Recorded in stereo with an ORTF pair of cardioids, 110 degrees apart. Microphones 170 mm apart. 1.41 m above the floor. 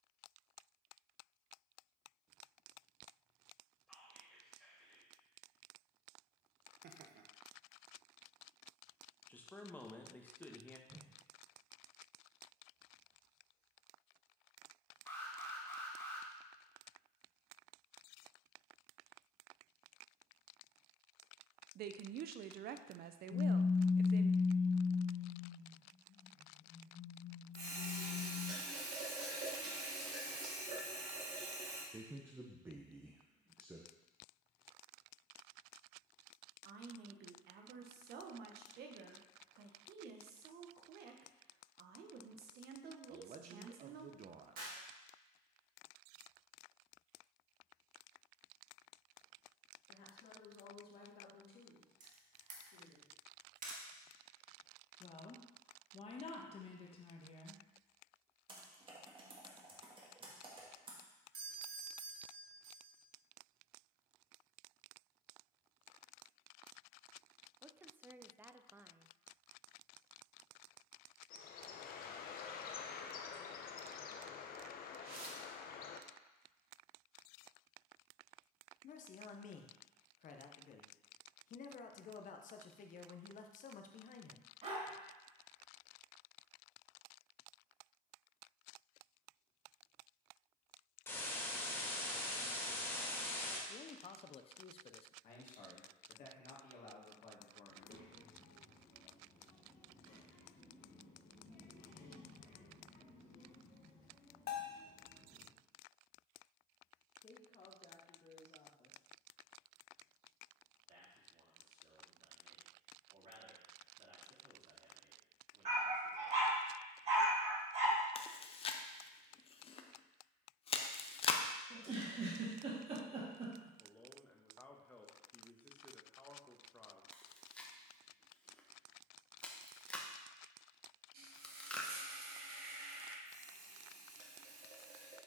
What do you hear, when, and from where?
3.9 s whispering: straight ahead, 2.5 m
6.8 s laughter: 65° right, 0.8 m
9.3 s a man speaking: 10° left, 1.1 m
10.9 s a whoosh: 20° right, 1.0 m
15.1 s an alarm: 15° left, 2 m
21.8 s a woman speaking: 65° right, 0.6 m
23.3 s a pop: 60° left, 1.2 m
27.5 s a running tap: 65° right, 3 m
31.9 s a man speaking: 15° right, 0.8 m
36.6 s a woman speaking: 70° right, 1.2 m
43.1 s a man speaking: 45° right, 0.8 m
44.6 s a clap: 55° right, 3.5 m
49.9 s a woman speaking: 65° left, 2.0 m
52.0 s a camera shutter: 50° right, 1.6 m
55.0 s a woman speaking: 35° left, 1.3 m
58.5 s typing on a keyboard: 30° right, 1.6 m
61.3 s a doorbell: 65° right, 2 m
67.6 s a woman speaking: 15° right, 0.6 m
71.3 s a bird: 60° left, 0.7 m
75.0 s a whoosh: 65° right, 1.8 m
78.8 s a man speaking: 50° left, 0.9 m
84.6 s a dog barking: 45° right, 4 m
91.1 s a hiss: 15° left, 2.5 m
93.7 s a man speaking: 35° left, 0.6 m
95.2 s a man speaking: 50° left, 1.9 m
97.7 s a child speaking: 55° left, 3 m
104.5 s a bell: 65° left, 0.9 m
107.2 s a woman speaking: 35° left, 2.0 m
110.9 s a man speaking: 50° right, 3.5 m
115.7 s a dog barking: 40° right, 3 m
118.2 s chewing: 35° left, 0.6 m
121.7 s a giggle: 35° right, 2.5 m
123.8 s a man speaking: 10° left, 1.3 m
127.1 s chewing: 5° left, 1.0 m
131.1 s frying: 60° right, 2.5 m
133.2 s a running tap: 45° right, 1.4 m